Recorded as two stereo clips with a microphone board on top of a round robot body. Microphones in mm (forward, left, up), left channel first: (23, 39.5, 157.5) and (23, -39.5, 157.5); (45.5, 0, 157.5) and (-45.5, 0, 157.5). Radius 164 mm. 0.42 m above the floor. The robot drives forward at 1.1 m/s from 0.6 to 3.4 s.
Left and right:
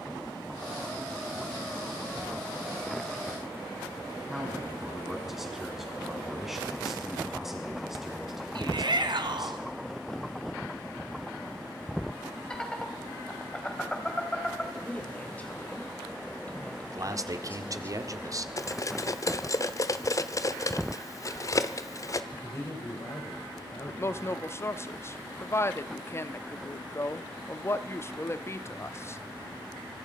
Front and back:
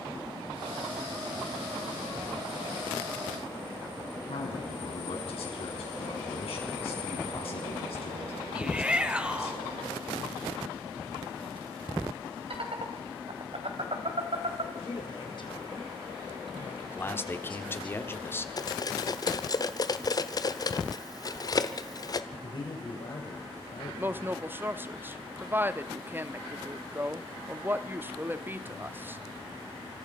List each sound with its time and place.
4.3 s a man speaking: 5° right, 6 m
8.6 s a shout: 100° right, 2 m
12.5 s laughter: 170° left, 3.5 m
14.7 s a woman speaking: 20° left, 2.5 m
16.9 s a man speaking: 60° right, 1.8 m
18.6 s cutlery clinking: 45° left, 1.1 m
22.3 s a man speaking: 35° left, 3 m
23.9 s a woman speaking: 125° left, 1.0 m